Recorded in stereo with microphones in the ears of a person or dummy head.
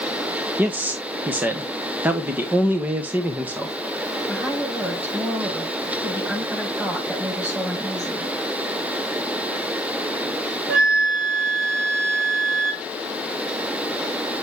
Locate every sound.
0.6 s a man speaking: 10° right (ahead or behind), 1.0 m
4.3 s a woman speaking: 10° right (ahead or behind), 4 m
10.7 s a flute: 70° right (ahead or behind), 1.6 m